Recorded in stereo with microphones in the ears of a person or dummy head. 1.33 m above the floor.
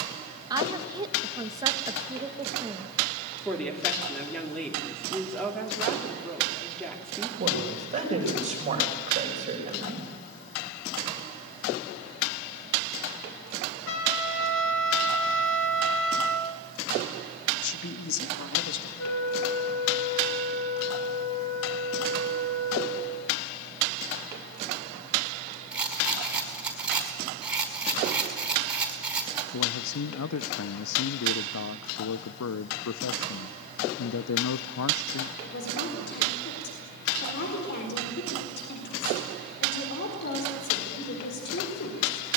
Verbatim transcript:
I have hit upon such a beautiful thing. For the affection of young ladies is of as rapid growth as Jack's feet. Well, that is a smart criteria. It should be easy for others to do. For I have seen others train the same breed of dogs to work a bird to perfection, and that their most harsh treatment was wrong to defeat, but I began to manipulate and twist, until all the dogs could see that it was too foolish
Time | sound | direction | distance
0.5 | a woman speaking | 20° right (ahead or behind) | 1.6 m
3.5 | a woman speaking | 5° left (ahead or behind) | 3 m
7.4 | a man speaking | 40° right (ahead or behind) | 6 m
13.9 | a trumpet | 65° left (ahead or behind) | 4 m
17.6 | a woman speaking | 70° left (ahead or behind) | 2.5 m
19.0 | a flute | 65° left (ahead or behind) | 3.5 m
25.7 | a rattle | 5° right (ahead or behind) | 4.5 m
29.5 | a man speaking | 85° left | 0.6 m
35.4 | a woman speaking | 55° left (ahead or behind) | 4 m